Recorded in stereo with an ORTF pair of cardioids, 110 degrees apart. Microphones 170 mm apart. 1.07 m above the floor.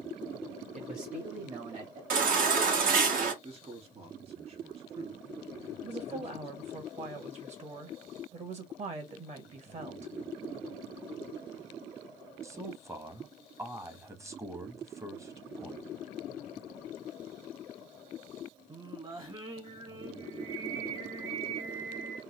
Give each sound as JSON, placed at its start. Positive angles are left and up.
{"t": 0.7, "sound": "a man speaking", "azimuth_deg": -40, "distance_m": 1.1}
{"t": 2.1, "sound": "a baby crying", "azimuth_deg": -55, "distance_m": 1.1}
{"t": 3.4, "sound": "a man speaking", "azimuth_deg": -35, "distance_m": 1.9}
{"t": 5.8, "sound": "a woman speaking", "azimuth_deg": -45, "distance_m": 1.6}
{"t": 12.4, "sound": "a man speaking", "azimuth_deg": -15, "distance_m": 1.0}
{"t": 18.7, "sound": "singing", "azimuth_deg": -25, "distance_m": 1.4}